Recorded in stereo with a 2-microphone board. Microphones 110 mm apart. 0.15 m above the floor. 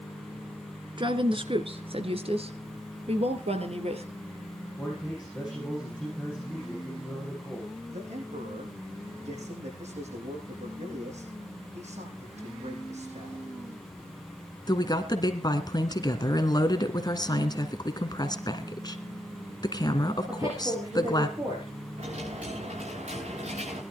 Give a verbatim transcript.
"Drive in the screws," said Eustace. "We won't run any risk." "Corn cakes, vegetables, and two kinds of meat will keep you out of the cold." The emperor, guessing that this was the work of Vergilius, decided to break the spell. So we got the big biplane together and loaded it with our scientifically compressed baggage. The camera, of course, the glass.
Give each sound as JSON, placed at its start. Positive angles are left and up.
{"t": 1.0, "sound": "a woman speaking", "side_deg": -45, "distance_m": 1.5}
{"t": 4.8, "sound": "a man speaking", "side_deg": -5, "distance_m": 9.0}
{"t": 7.9, "sound": "a man speaking", "side_deg": -80, "distance_m": 7.0}
{"t": 14.7, "sound": "a woman speaking", "side_deg": 35, "distance_m": 1.7}
{"t": 20.3, "sound": "a woman speaking", "side_deg": -30, "distance_m": 9.0}
{"t": 22.0, "sound": "a dropped coin", "side_deg": -85, "distance_m": 6.5}